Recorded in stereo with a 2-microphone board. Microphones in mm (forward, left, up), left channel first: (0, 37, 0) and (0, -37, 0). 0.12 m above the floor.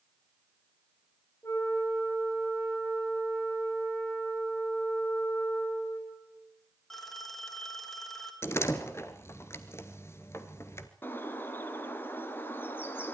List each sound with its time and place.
1.4 s a flute: 35° left (ahead or behind), 9 m
6.9 s a phone ringing: centre (ahead or behind), 3 m
8.4 s a door slam: 35° left (ahead or behind), 1.5 m
11.0 s a bird: 30° left (ahead or behind), 1.6 m